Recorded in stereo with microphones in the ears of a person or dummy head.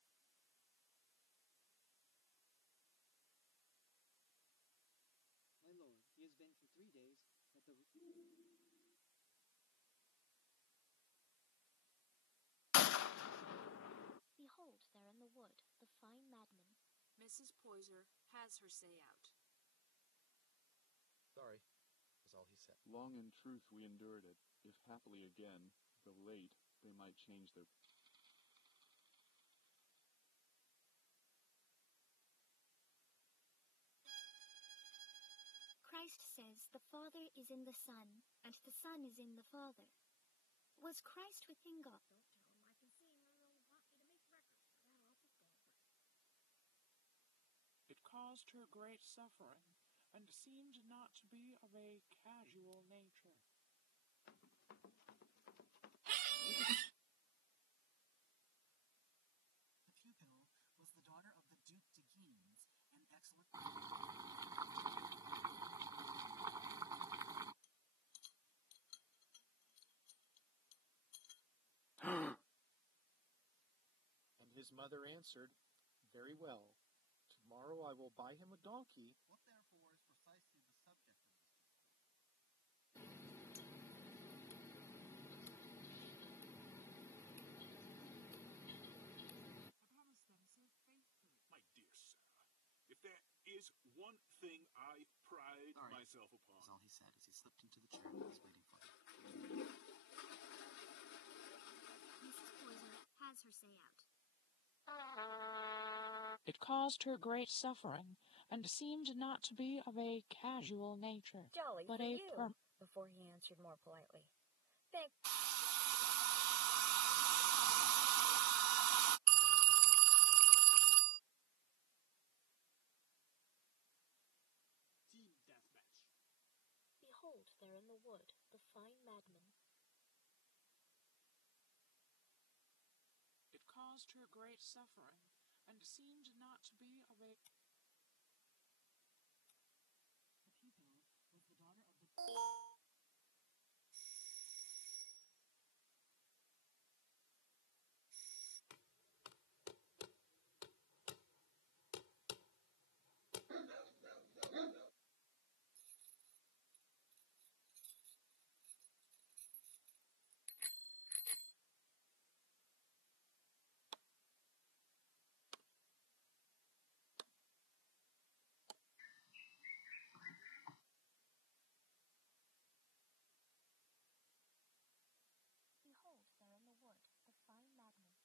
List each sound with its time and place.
5.6 s a man speaking: 70° left (ahead or behind)
7.9 s a shout: 25° left (ahead or behind)
12.7 s a gunshot: 70° left (ahead or behind)
14.4 s a woman speaking: 5° left (ahead or behind)
17.2 s a woman speaking: 60° right (ahead or behind)
21.4 s a man speaking: 60° right (ahead or behind)
22.9 s a man speaking: 35° left (ahead or behind)
27.8 s a rattle: 20° right (ahead or behind)
34.0 s a violin: 40° right (ahead or behind)
35.8 s a woman speaking: 10° left (ahead or behind)
42.1 s a woman speaking: 45° left (ahead or behind)
47.9 s a woman speaking: 35° right (ahead or behind)
52.7 s a ringtone: 50° right (ahead or behind)
54.3 s running footsteps: 55° left (ahead or behind); by 56.0 s 50° left (ahead or behind)
56.1 s a squeak: 45° right (ahead or behind)
59.9 s a man speaking: 80° right
63.5 s boiling: 20° right (ahead or behind)
67.6 s a rattle: 80° left
72.0 s a gasp: 10° left (ahead or behind)
74.4 s a man speaking: 20° right (ahead or behind)
79.3 s a man speaking: 55° right (ahead or behind)
83.0 s a running tap: 10° left (ahead or behind)
89.8 s a woman speaking: 45° right (ahead or behind)
91.5 s a man speaking: 40° right (ahead or behind)
95.8 s a man speaking: 90° right
97.9 s a toilet flushing: 55° left (ahead or behind)
102.2 s a woman speaking: 60° left (ahead or behind)
104.9 s a trumpet: 20° left (ahead or behind)
106.5 s a woman speaking: 30° left (ahead or behind)
111.5 s a woman speaking: 10° right (ahead or behind)
115.2 s a hair dryer: 85° right
119.3 s a phone ringing: 65° right (ahead or behind)
125.1 s a man speaking: 60° left (ahead or behind)
127.0 s a woman speaking: 35° left (ahead or behind)
133.5 s a woman speaking: 70° right (ahead or behind)
137.4 s scissors: 40° left (ahead or behind)
140.5 s a man speaking: 35° right (ahead or behind)
142.2 s an alarm: 60° right (ahead or behind)
143.9 s a doorbell: 50° right (ahead or behind)
148.7 s knocking: 65° left (ahead or behind)
153.5 s a dog barking: 70° right (ahead or behind)
155.8 s keys jangling: 30° right (ahead or behind)
160.5 s a bicycle bell: 10° left (ahead or behind)
163.9 s chopping: 70° right (ahead or behind)
169.0 s a bird: 85° left
175.8 s a woman speaking: 10° right (ahead or behind)